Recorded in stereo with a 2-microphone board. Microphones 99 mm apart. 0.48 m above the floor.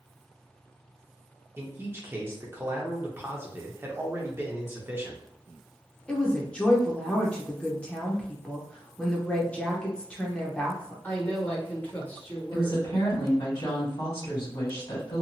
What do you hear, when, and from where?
1.6 s a man speaking: 25° right (ahead or behind), 0.8 m
6.1 s a woman speaking: 10° left (ahead or behind), 0.7 m
11.0 s a woman speaking: 20° left (ahead or behind), 1.5 m
12.5 s a woman speaking: 55° left (ahead or behind), 1.8 m